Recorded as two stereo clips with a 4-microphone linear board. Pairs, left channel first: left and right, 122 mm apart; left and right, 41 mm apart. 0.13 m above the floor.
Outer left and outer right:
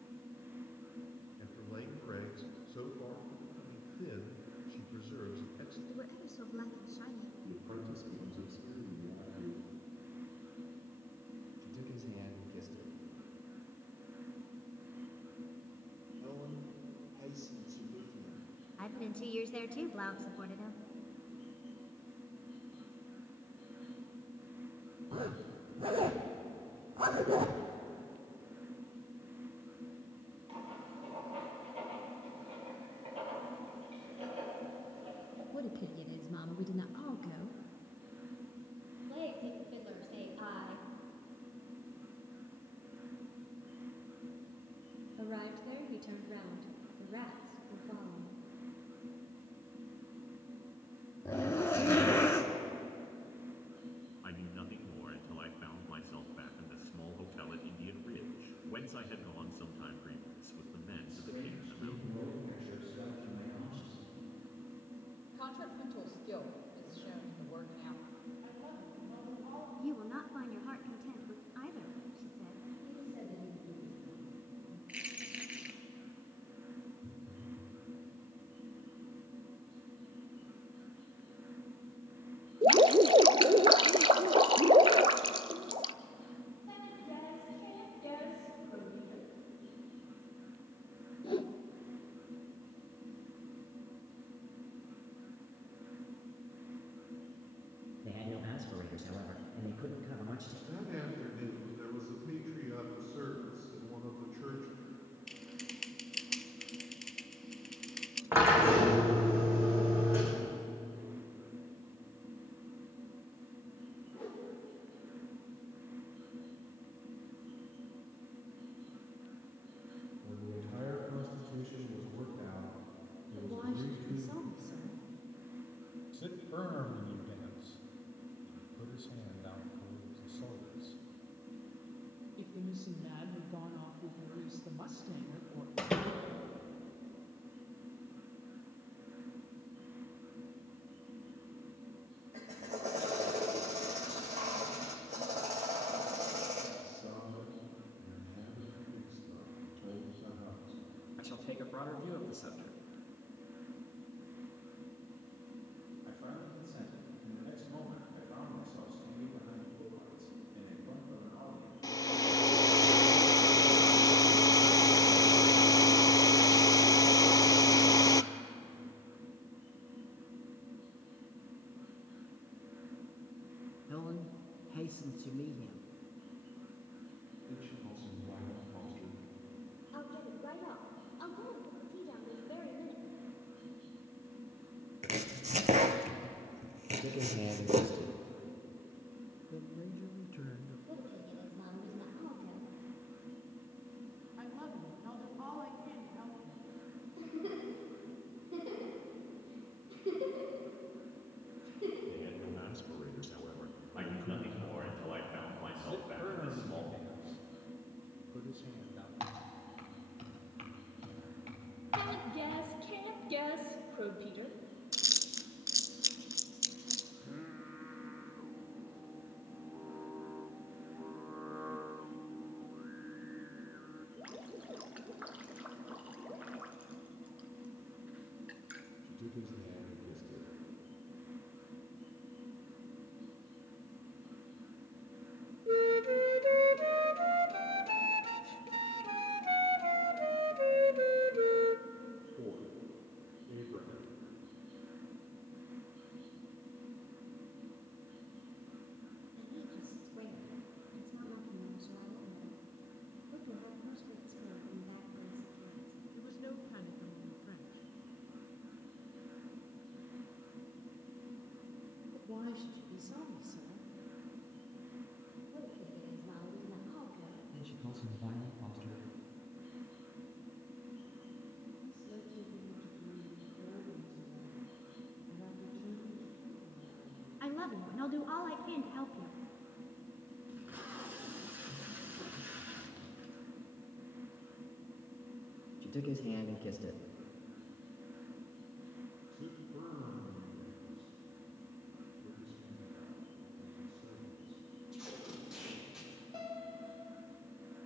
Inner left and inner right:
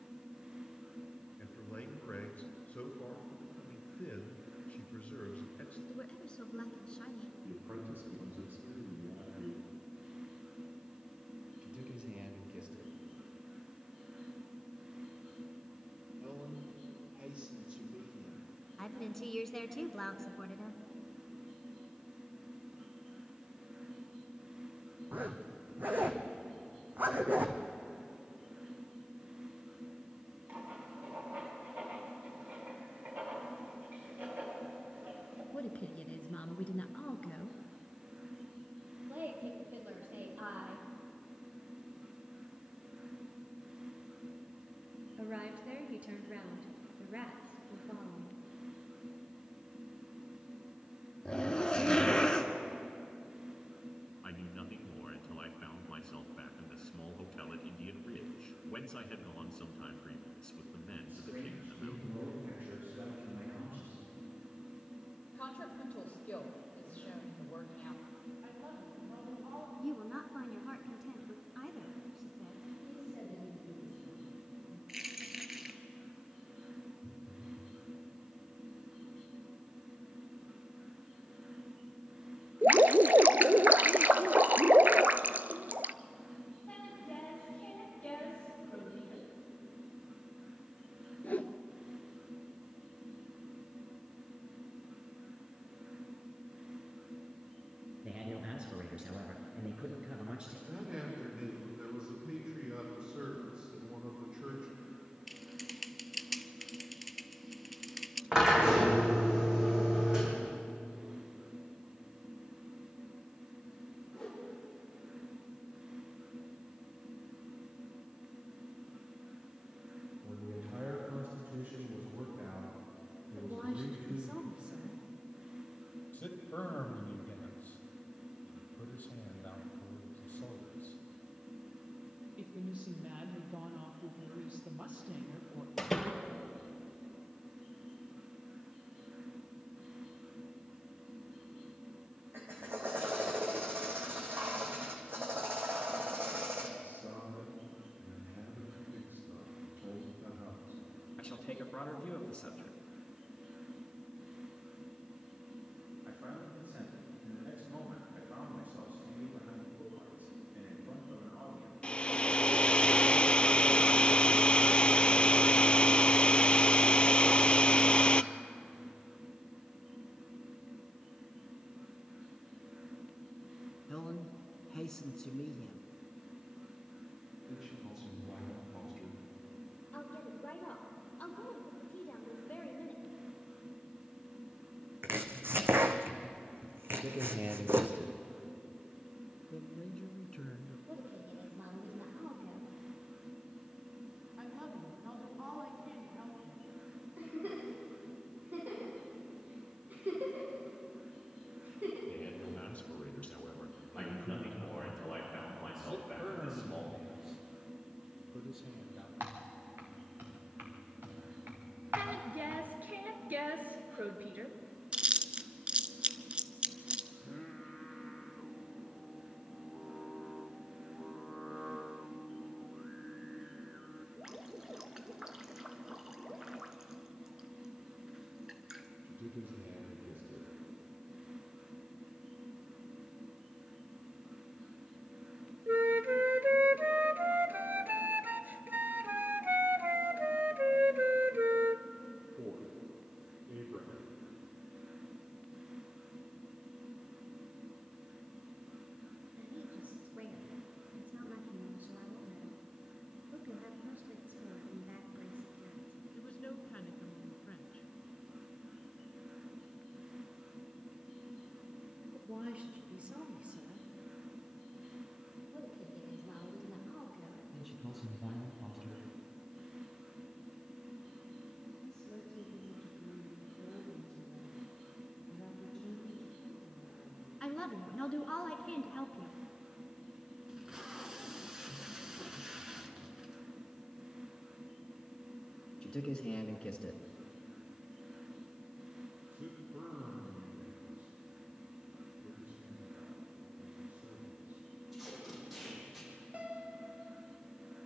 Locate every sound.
1.4 s a man speaking: 40° left (ahead or behind), 2 m
5.9 s a woman speaking: 25° left (ahead or behind), 1.6 m
7.4 s a man speaking: 60° right (ahead or behind), 7 m
11.6 s a man speaking: 30° right (ahead or behind), 3.5 m
16.2 s a man speaking: 30° right (ahead or behind), 3 m
18.8 s a woman speaking: 10° left (ahead or behind), 1.0 m
25.1 s a zipper: 50° right (ahead or behind), 1.8 m
30.5 s writing: 60° right (ahead or behind), 9 m
35.5 s a woman speaking: 35° left (ahead or behind), 1.4 m
39.1 s a woman speaking: 55° right (ahead or behind), 4 m
45.2 s a woman speaking: 35° right (ahead or behind), 2.5 m
51.2 s a zipper: 20° left (ahead or behind), 1.9 m
54.2 s a man speaking: 20° left (ahead or behind), 1.7 m
61.0 s a man speaking: 75° right (ahead or behind), 9 m
65.3 s a woman speaking: 40° left (ahead or behind), 4 m
68.4 s a woman speaking: 70° right (ahead or behind), 9.5 m
69.8 s a woman speaking: 5° right (ahead or behind), 1.2 m
72.8 s a woman speaking: 10° right (ahead or behind), 8 m
74.9 s keys jangling: 10° right (ahead or behind), 1.5 m
77.0 s a phone buzzing: 25° right (ahead or behind), 3 m
82.6 s dripping: 55° right (ahead or behind), 0.5 m
86.7 s a woman speaking: 35° left (ahead or behind), 6 m
91.2 s a whoosh: 45° left (ahead or behind), 1.0 m
98.0 s a man speaking: 30° right (ahead or behind), 2 m
100.7 s a man speaking: 25° right (ahead or behind), 6.5 m
105.3 s typing on a keyboard: 5° left (ahead or behind), 0.5 m
108.3 s a drill: 20° right (ahead or behind), 7.5 m
114.1 s a whoosh: 15° left (ahead or behind), 8 m
120.2 s a man speaking: 65° right (ahead or behind), 4.5 m
123.4 s a woman speaking: 30° right (ahead or behind), 4.5 m
126.1 s a man speaking: 45° left (ahead or behind), 3.5 m
132.4 s a woman speaking: 35° right (ahead or behind), 3 m
135.8 s a door slam: 10° left (ahead or behind), 2.5 m
142.3 s a drill: 80° right, 3 m
146.8 s a man speaking: 70° right (ahead or behind), 6 m
151.2 s a man speaking: 25° left (ahead or behind), 1.7 m
156.1 s a man speaking: 50° right (ahead or behind), 10 m
161.8 s a hair dryer: 30° left (ahead or behind), 0.5 m
173.9 s a man speaking: 15° left (ahead or behind), 1.1 m
177.5 s a man speaking: 15° right (ahead or behind), 10 m
179.9 s a woman speaking: 40° left (ahead or behind), 4 m
185.0 s chopping: 80° right, 1.3 m
186.9 s a man speaking: 55° right (ahead or behind), 2.5 m
189.5 s a man speaking: 25° left (ahead or behind), 1.1 m
190.9 s a woman speaking: 65° right (ahead or behind), 4.5 m
194.4 s a woman speaking: 15° right (ahead or behind), 6 m
197.2 s a giggle: 55° right (ahead or behind), 7 m
202.1 s a man speaking: 35° left (ahead or behind), 4 m
203.9 s a man speaking: 10° right (ahead or behind), 9.5 m
205.8 s a man speaking: 15° right (ahead or behind), 4.5 m
209.2 s typing on a keyboard: 70° right (ahead or behind), 3.5 m
212.0 s a woman speaking: 50° right (ahead or behind), 2 m
214.9 s chewing: 30° right (ahead or behind), 0.6 m
217.2 s singing: 10° right (ahead or behind), 1.2 m
224.2 s dripping: 15° right (ahead or behind), 1.4 m
229.0 s a man speaking: 60° right (ahead or behind), 4 m
235.7 s a flute: 60° right (ahead or behind), 0.6 m
242.4 s a man speaking: 55° right (ahead or behind), 3.5 m
249.4 s a woman speaking: 50° right (ahead or behind), 2.5 m
256.1 s a woman speaking: 35° left (ahead or behind), 1.2 m
262.1 s a woman speaking: 35° right (ahead or behind), 2.5 m
265.5 s a woman speaking: 15° right (ahead or behind), 6 m
267.5 s a man speaking: 5° right (ahead or behind), 3.5 m
271.8 s a woman speaking: 15° left (ahead or behind), 4 m
277.4 s a woman speaking: 20° left (ahead or behind), 1.2 m
280.5 s tape being pulled: 15° right (ahead or behind), 2.0 m
285.8 s a man speaking: 20° left (ahead or behind), 1.6 m
289.3 s a man speaking: 55° right (ahead or behind), 5 m
294.9 s tape being pulled: 5° right (ahead or behind), 7 m
296.3 s a piano: 40° right (ahead or behind), 2 m